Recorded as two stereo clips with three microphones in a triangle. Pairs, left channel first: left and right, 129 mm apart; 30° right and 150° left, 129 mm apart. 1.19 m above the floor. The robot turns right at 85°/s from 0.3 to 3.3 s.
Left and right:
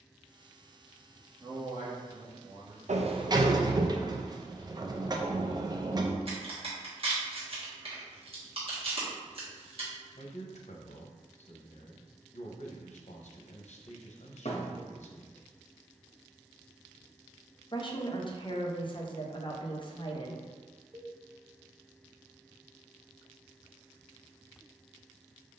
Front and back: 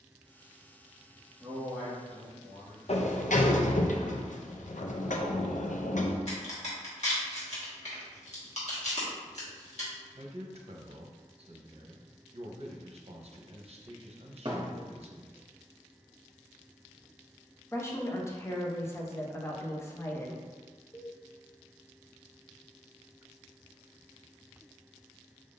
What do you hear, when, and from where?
1.4 s a man speaking: 155° right, 1.8 m; by 2.8 s 35° right, 1.8 m
2.9 s a sliding door: 65° right, 0.5 m; by 6.2 s 30° right, 0.5 m
6.3 s a crack: 50° right, 1.6 m
10.1 s a man speaking: 115° left, 0.8 m
14.4 s a thud: 100° left, 0.9 m
17.7 s a woman speaking: 35° left, 0.8 m
20.9 s a cowbell: 60° right, 1.2 m